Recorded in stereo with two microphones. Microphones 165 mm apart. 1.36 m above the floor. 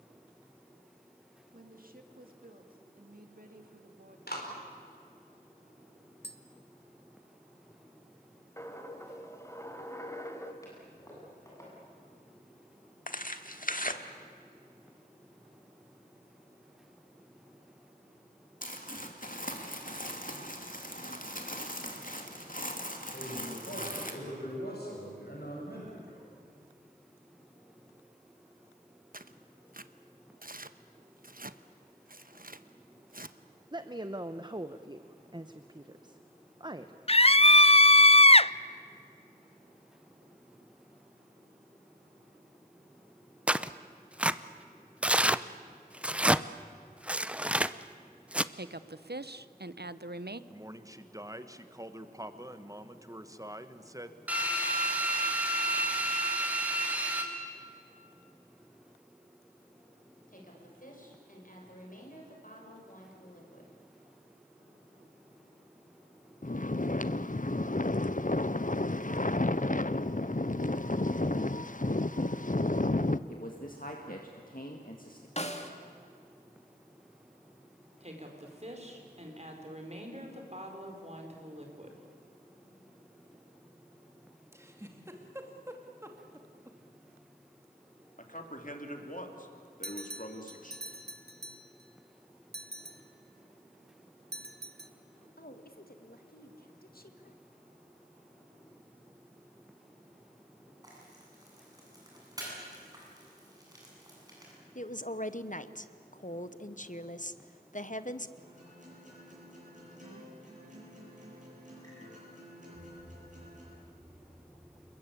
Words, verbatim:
When the ship was built and made ready for the voyage, "Let me alone, the whole of you," answered Peters. "Quiet." Take up the fish and add the remain. The morning she died, she called her papa and mama to her side and said, "Take up the fish and add the remainder of the bottle of wine to the liquid." It was this high pitch attained and sustained. Take up the fish and add the remainder of the bottle of wine to the liquid. I comprehended at once that it was from this ex- Oh, isn't it lucky you kept it, Sheila? It was already night, cold and cheerless. The heavens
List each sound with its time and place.
1.5 s a woman speaking: 60° right (ahead or behind), 2.5 m
4.3 s a clap: 75° left (ahead or behind), 5 m
6.2 s tapping: 80° left, 1.3 m
8.6 s a dropped coin: 15° left (ahead or behind), 2.0 m
10.6 s a toilet flushing: 20° left (ahead or behind), 8.5 m
13.1 s tearing paper: 55° left (ahead or behind), 1.3 m
18.6 s crumpling: 55° left (ahead or behind), 3 m
23.1 s a man speaking: 75° left (ahead or behind), 6 m
29.1 s tearing paper: 60° right (ahead or behind), 0.8 m
33.7 s a woman speaking: 25° right (ahead or behind), 0.8 m
37.1 s a scream: 35° left (ahead or behind), 0.5 m
43.5 s tearing paper: 5° right (ahead or behind), 0.6 m
48.5 s a woman speaking: 80° right, 0.8 m
50.5 s a man speaking: 20° right (ahead or behind), 1.4 m
54.3 s a drill: 10° right (ahead or behind), 3 m
60.3 s a woman speaking: 55° left (ahead or behind), 6 m
66.4 s snoring: 55° left (ahead or behind), 0.6 m
73.3 s a man speaking: 60° left (ahead or behind), 1.9 m
75.4 s a snare drum: 40° left (ahead or behind), 2 m
78.0 s a woman speaking: 40° right (ahead or behind), 4.5 m
84.5 s a giggle: 15° right (ahead or behind), 2 m
88.2 s a man speaking: 55° left (ahead or behind), 3 m
89.8 s a bell: 80° right, 1.4 m
95.4 s a woman speaking: 65° left (ahead or behind), 2 m
100.8 s frying: 20° right (ahead or behind), 8 m
104.8 s a woman speaking: 50° left (ahead or behind), 1.0 m
108.4 s a guitar: 50° right (ahead or behind), 9 m
112.7 s an explosion: 55° right (ahead or behind), 5 m